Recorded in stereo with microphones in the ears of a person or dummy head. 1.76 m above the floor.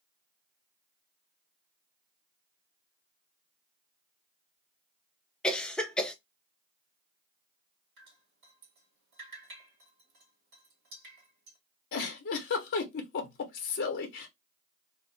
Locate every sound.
5.4 s a cough: centre (ahead or behind), 0.5 m
8.0 s dripping: 55° right (ahead or behind), 1.4 m
11.9 s a giggle: 55° left (ahead or behind), 0.8 m